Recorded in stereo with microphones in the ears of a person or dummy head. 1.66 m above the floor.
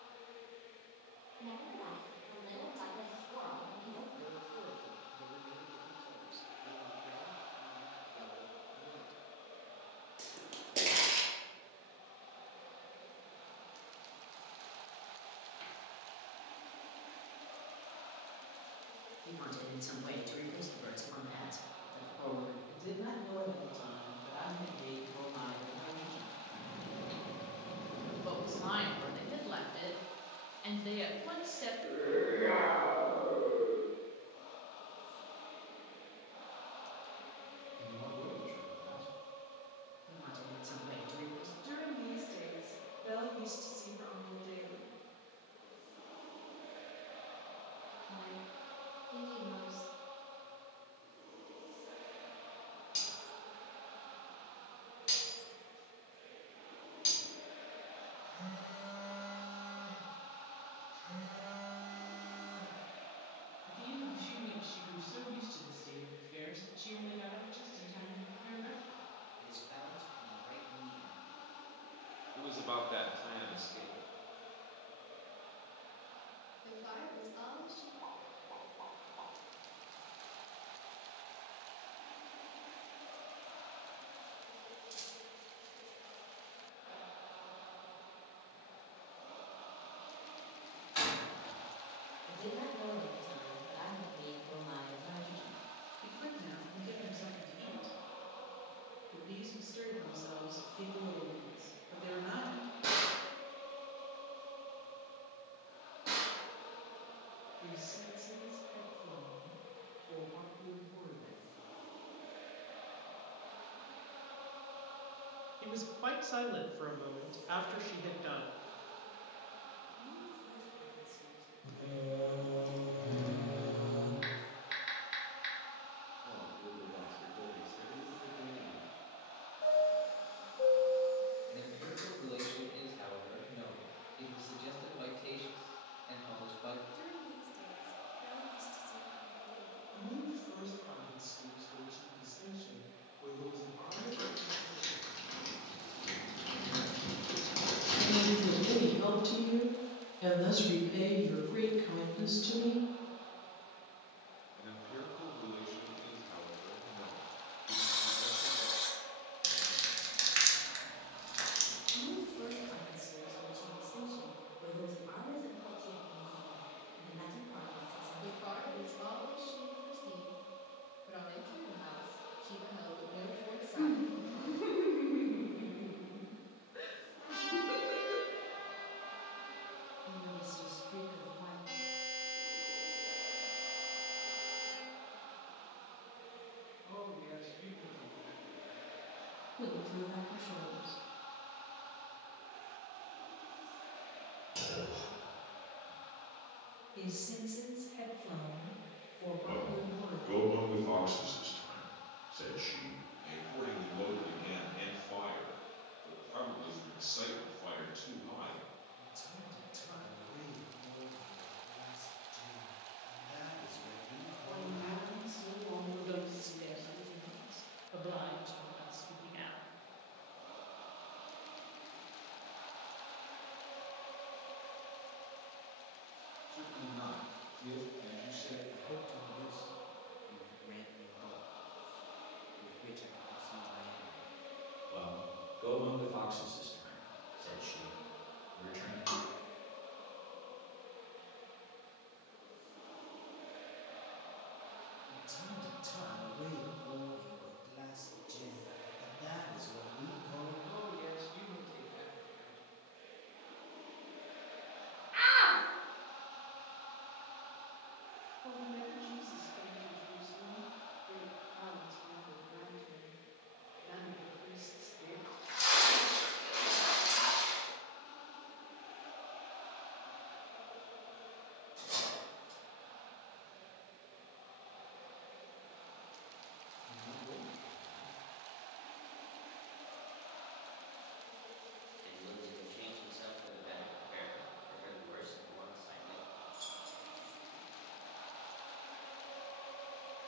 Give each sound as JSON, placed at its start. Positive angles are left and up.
{"t": 1.4, "sound": "a woman speaking", "side_deg": 5, "distance_m": 1.3}
{"t": 4.2, "sound": "a man speaking", "side_deg": -65, "distance_m": 0.6}
{"t": 10.2, "sound": "a pop", "side_deg": -35, "distance_m": 0.5}
{"t": 15.6, "sound": "a cupboard door", "side_deg": -30, "distance_m": 0.5}
{"t": 19.2, "sound": "a man speaking", "side_deg": 85, "distance_m": 0.8}
{"t": 22.7, "sound": "a woman speaking", "side_deg": 20, "distance_m": 1.3}
{"t": 26.4, "sound": "snoring", "side_deg": -45, "distance_m": 1.3}
{"t": 28.1, "sound": "a woman speaking", "side_deg": 5, "distance_m": 0.7}
{"t": 31.8, "sound": "a scream", "side_deg": -5, "distance_m": 1.1}
{"t": 37.8, "sound": "a man speaking", "side_deg": 60, "distance_m": 1.4}
{"t": 40.1, "sound": "a man speaking", "side_deg": -40, "distance_m": 0.8}
{"t": 41.6, "sound": "a woman speaking", "side_deg": -35, "distance_m": 1.0}
{"t": 48.1, "sound": "a woman speaking", "side_deg": 60, "distance_m": 1.5}
{"t": 53.0, "sound": "breaking glass", "side_deg": 55, "distance_m": 1.5}
{"t": 58.2, "sound": "a phone buzzing", "side_deg": 10, "distance_m": 1.4}
{"t": 63.7, "sound": "a woman speaking", "side_deg": 25, "distance_m": 1.4}
{"t": 69.4, "sound": "a man speaking", "side_deg": -30, "distance_m": 1.2}
{"t": 72.3, "sound": "a man speaking", "side_deg": -15, "distance_m": 0.5}
{"t": 76.6, "sound": "a woman speaking", "side_deg": 60, "distance_m": 0.9}
{"t": 78.0, "sound": "a pop", "side_deg": -5, "distance_m": 1.4}
{"t": 84.9, "sound": "a rattle", "side_deg": -55, "distance_m": 0.8}
{"t": 91.0, "sound": "a door slam", "side_deg": 25, "distance_m": 1.5}
{"t": 92.3, "sound": "a woman speaking", "side_deg": 20, "distance_m": 0.9}
{"t": 96.0, "sound": "a woman speaking", "side_deg": -65, "distance_m": 0.8}
{"t": 102.8, "sound": "a gunshot", "side_deg": -55, "distance_m": 0.6}
{"t": 107.6, "sound": "a woman speaking", "side_deg": -5, "distance_m": 1.3}
{"t": 115.6, "sound": "a woman speaking", "side_deg": -75, "distance_m": 0.5}
{"t": 120.0, "sound": "a woman speaking", "side_deg": -55, "distance_m": 0.6}
{"t": 121.6, "sound": "singing", "side_deg": 70, "distance_m": 0.6}
{"t": 124.2, "sound": "typing on a keyboard", "side_deg": -5, "distance_m": 0.8}
{"t": 126.2, "sound": "a man speaking", "side_deg": -45, "distance_m": 1.2}
{"t": 129.6, "sound": "a chime", "side_deg": 45, "distance_m": 1.1}
{"t": 131.5, "sound": "a man speaking", "side_deg": 40, "distance_m": 1.1}
{"t": 136.9, "sound": "a woman speaking", "side_deg": 65, "distance_m": 0.6}
{"t": 139.9, "sound": "a woman speaking", "side_deg": 5, "distance_m": 1.1}
{"t": 143.9, "sound": "crumpling", "side_deg": 80, "distance_m": 1.0}
{"t": 147.9, "sound": "a woman speaking", "side_deg": 75, "distance_m": 1.3}
{"t": 154.6, "sound": "a man speaking", "side_deg": 65, "distance_m": 0.5}
{"t": 157.7, "sound": "a buzzer", "side_deg": 60, "distance_m": 0.5}
{"t": 159.4, "sound": "crumpling", "side_deg": -80, "distance_m": 0.7}
{"t": 161.9, "sound": "a woman speaking", "side_deg": 5, "distance_m": 1.3}
{"t": 168.2, "sound": "a woman speaking", "side_deg": 20, "distance_m": 1.5}
{"t": 173.8, "sound": "laughter", "side_deg": 10, "distance_m": 0.6}
{"t": 177.2, "sound": "a trumpet", "side_deg": 75, "distance_m": 0.8}
{"t": 180.1, "sound": "a woman speaking", "side_deg": 85, "distance_m": 0.6}
{"t": 181.7, "sound": "a buzzer", "side_deg": 15, "distance_m": 1.5}
{"t": 186.8, "sound": "a man speaking", "side_deg": 20, "distance_m": 1.5}
{"t": 189.6, "sound": "a woman speaking", "side_deg": 60, "distance_m": 1.6}
{"t": 194.6, "sound": "a clunk", "side_deg": 0, "distance_m": 1.0}
{"t": 196.9, "sound": "a woman speaking", "side_deg": 50, "distance_m": 0.9}
{"t": 199.4, "sound": "a man speaking", "side_deg": -35, "distance_m": 0.8}
{"t": 203.2, "sound": "a man speaking", "side_deg": 50, "distance_m": 1.2}
{"t": 209.0, "sound": "a man speaking", "side_deg": 45, "distance_m": 0.5}
{"t": 214.4, "sound": "a woman speaking", "side_deg": 75, "distance_m": 1.1}
{"t": 216.0, "sound": "a woman speaking", "side_deg": -55, "distance_m": 0.6}
{"t": 226.5, "sound": "a man speaking", "side_deg": -15, "distance_m": 1.2}
{"t": 228.7, "sound": "a man speaking", "side_deg": 45, "distance_m": 0.5}
{"t": 234.9, "sound": "a man speaking", "side_deg": -25, "distance_m": 1.1}
{"t": 239.1, "sound": "tapping", "side_deg": 50, "distance_m": 1.2}
{"t": 245.1, "sound": "a man speaking", "side_deg": 20, "distance_m": 0.5}
{"t": 250.6, "sound": "a man speaking", "side_deg": 35, "distance_m": 0.8}
{"t": 255.1, "sound": "a shout", "side_deg": -10, "distance_m": 0.9}
{"t": 258.4, "sound": "a woman speaking", "side_deg": -20, "distance_m": 0.7}
{"t": 265.2, "sound": "a splash", "side_deg": 75, "distance_m": 1.3}
{"t": 271.8, "sound": "cutlery clinking", "side_deg": -40, "distance_m": 1.4}
{"t": 276.9, "sound": "a man speaking", "side_deg": 10, "distance_m": 1.5}
{"t": 282.0, "sound": "a man speaking", "side_deg": -40, "distance_m": 0.8}
{"t": 286.5, "sound": "keys jangling", "side_deg": 60, "distance_m": 1.2}